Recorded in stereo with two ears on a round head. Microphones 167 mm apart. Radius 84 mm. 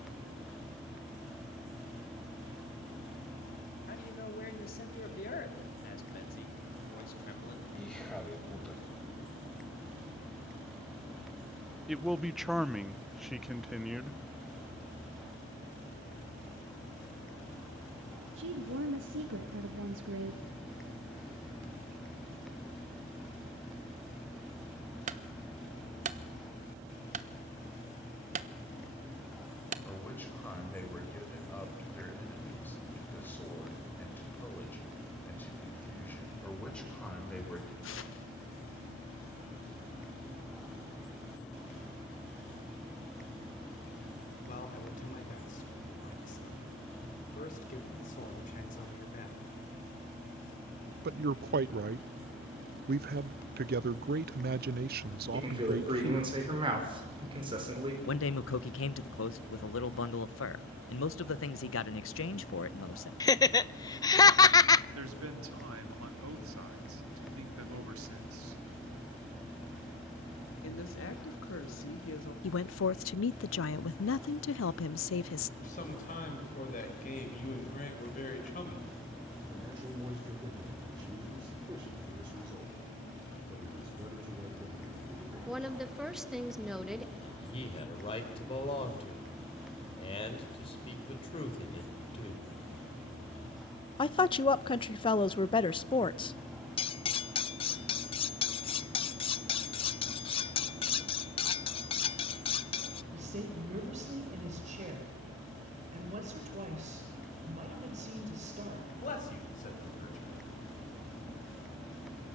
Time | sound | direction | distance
3.9 | a man speaking | 55° left (ahead or behind) | 3 m
7.7 | a man speaking | 5° left (ahead or behind) | 7 m
11.9 | a man speaking | centre (ahead or behind) | 0.7 m
18.4 | a woman speaking | 75° right (ahead or behind) | 1.8 m
25.1 | a clunk | 40° right (ahead or behind) | 1.1 m
29.9 | a man speaking | 10° left (ahead or behind) | 6 m
36.4 | a man speaking | 5° left (ahead or behind) | 7 m
37.8 | tearing paper | 80° left | 1.6 m
44.5 | a man speaking | 45° left (ahead or behind) | 4.5 m
51.0 | a man speaking | 55° right (ahead or behind) | 0.5 m
55.3 | a man speaking | 30° right (ahead or behind) | 6 m
58.1 | a man speaking | 85° left | 1.0 m
63.2 | laughter | 20° left (ahead or behind) | 0.8 m
65.0 | a man speaking | 85° right | 2.5 m
70.6 | a woman speaking | 85° left | 3 m
72.4 | a woman speaking | 75° left (ahead or behind) | 0.6 m
75.6 | a man speaking | 40° left (ahead or behind) | 6.5 m
79.5 | a man speaking | 15° right (ahead or behind) | 4.5 m
85.5 | a woman speaking | 5° right (ahead or behind) | 1.9 m
87.2 | a man speaking | 30° left (ahead or behind) | 4.5 m
94.0 | a woman speaking | 30° left (ahead or behind) | 0.9 m
96.8 | cutlery clinking | 30° left (ahead or behind) | 0.5 m
103.1 | a woman speaking | 40° right (ahead or behind) | 5 m
109.0 | a man speaking | 45° left (ahead or behind) | 6.5 m